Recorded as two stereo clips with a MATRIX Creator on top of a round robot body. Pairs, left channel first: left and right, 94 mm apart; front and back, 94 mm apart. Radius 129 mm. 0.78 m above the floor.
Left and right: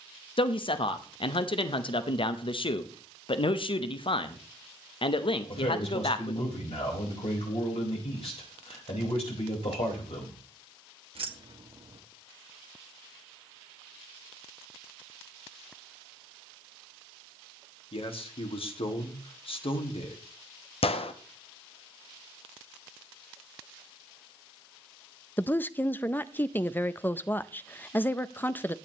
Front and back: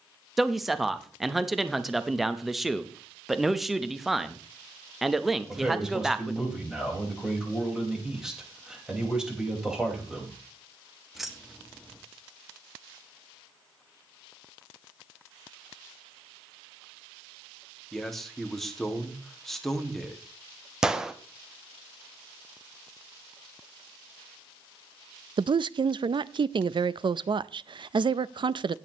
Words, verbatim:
So he set off, and hunted and hunted up and down for the shoe, but no shoe did he find. And at length he had to go back with... moving now in the great world in the east, and he wished to be at the heart of them. Yes, he was stone, stone dead. The Blueskins were not keeping a very close watch, as they were confident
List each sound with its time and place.
0.4 s a man speaking: 90° left, 1.0 m
5.5 s a man speaking: 95° left, 4.5 m
11.2 s keys jangling: 95° right, 1.4 m
17.9 s a man speaking: 85° left, 2 m
20.8 s a gunshot: 95° left, 0.9 m
25.4 s a woman speaking: 155° left, 0.6 m